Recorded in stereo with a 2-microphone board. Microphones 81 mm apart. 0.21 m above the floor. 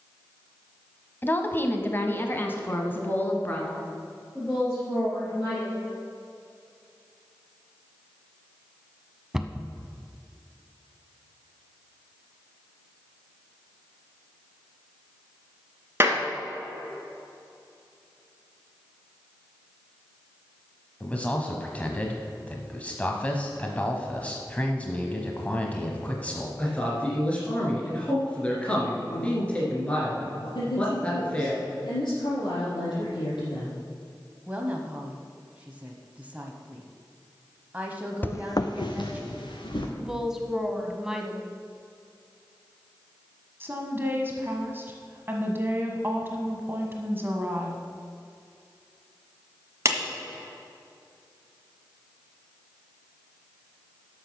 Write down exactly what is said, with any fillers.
And all the payment the brownie ever asked for was a bowl of broth. The bowls roared mightily. It was also pretended that Gustavus Adolphus transmuted a quantity of Quixel. I thought the English army, in hope for their coming, were being taken by them. But that failed. And Miss Carlyle lent her ear to them. "Well now, Polly," she said, decidedly, "I shall go down and get that too." The bulls roared mightily. Some days passed, and the day of autumn appointments arrived.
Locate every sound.
1.2 s a woman speaking: 25° left (ahead or behind), 1.1 m
4.3 s a woman speaking: 20° left (ahead or behind), 4.5 m
9.3 s a cupboard door: 5° right (ahead or behind), 0.6 m
16.0 s a clap: 30° right (ahead or behind), 1.7 m
21.0 s a man speaking: 20° left (ahead or behind), 1.2 m
26.6 s a man speaking: 15° left (ahead or behind), 2.5 m
30.6 s a woman speaking: 65° left (ahead or behind), 3.5 m
34.5 s a woman speaking: 20° right (ahead or behind), 1.0 m
38.2 s footsteps: 25° left (ahead or behind), 0.6 m; by 39.9 s 85° left, 2.5 m
40.0 s a woman speaking: 5° right (ahead or behind), 1.4 m
43.6 s a woman speaking: 25° right (ahead or behind), 1.3 m
49.9 s a clap: 35° right (ahead or behind), 1.6 m